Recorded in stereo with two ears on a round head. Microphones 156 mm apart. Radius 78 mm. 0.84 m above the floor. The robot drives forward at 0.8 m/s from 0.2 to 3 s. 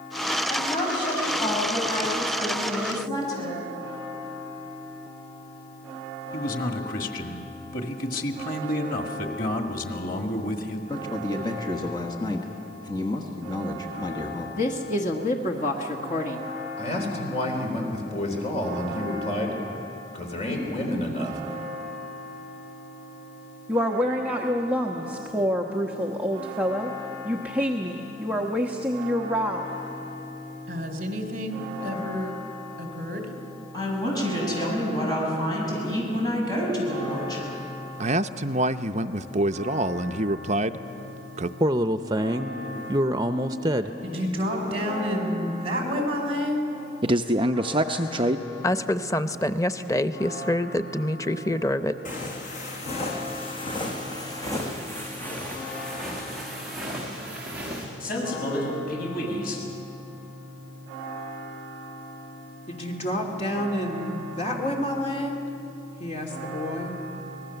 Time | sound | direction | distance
0.5 | a woman speaking | 35° left (ahead or behind) | 5.5 m
6.3 | a man speaking | 55° left (ahead or behind) | 1.8 m
10.9 | a man speaking | 25° left (ahead or behind) | 1.5 m
14.6 | a man speaking | 50° left (ahead or behind) | 1.6 m
16.8 | a man speaking | 40° left (ahead or behind) | 3.5 m
23.7 | a woman speaking | 10° right (ahead or behind) | 1.0 m
30.7 | a woman speaking | 55° right (ahead or behind) | 2.5 m
33.7 | a woman speaking | 25° left (ahead or behind) | 7 m
38.0 | a man speaking | 40° right (ahead or behind) | 0.5 m
41.6 | a man speaking | 25° right (ahead or behind) | 0.5 m
44.0 | a woman speaking | 35° right (ahead or behind) | 5 m
47.0 | a man speaking | 30° right (ahead or behind) | 0.6 m
48.6 | a woman speaking | 20° left (ahead or behind) | 0.6 m
52.0 | footsteps | 50° left (ahead or behind) | 3.5 m
58.0 | a man speaking | 60° left (ahead or behind) | 7 m
62.7 | a woman speaking | 40° left (ahead or behind) | 3 m